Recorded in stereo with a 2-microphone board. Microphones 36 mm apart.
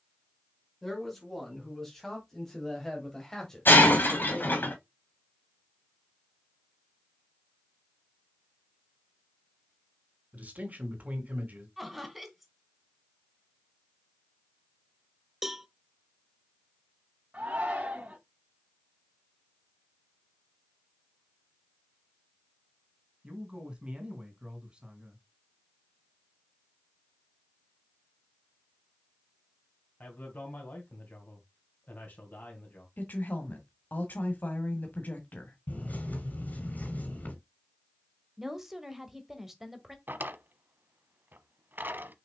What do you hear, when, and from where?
0.8 s a man speaking: 5° left (ahead or behind), 3 m; by 4.5 s 20° left (ahead or behind), 1.4 m
3.6 s breaking glass: 65° left (ahead or behind), 3.5 m
10.3 s a man speaking: 45° right (ahead or behind), 3.5 m
11.8 s laughter: 5° right (ahead or behind), 1.9 m
15.4 s a cowbell: 10° right (ahead or behind), 0.6 m
17.3 s a shout: 45° right (ahead or behind), 2.5 m
23.2 s a man speaking: 25° right (ahead or behind), 3.5 m
30.0 s a man speaking: 55° left (ahead or behind), 2.5 m
33.0 s a woman speaking: 50° left (ahead or behind), 1.6 m
35.7 s a bird: 50° left (ahead or behind), 4 m
38.4 s a woman speaking: 10° right (ahead or behind), 1.5 m
40.1 s a drawer: 65° right (ahead or behind), 0.8 m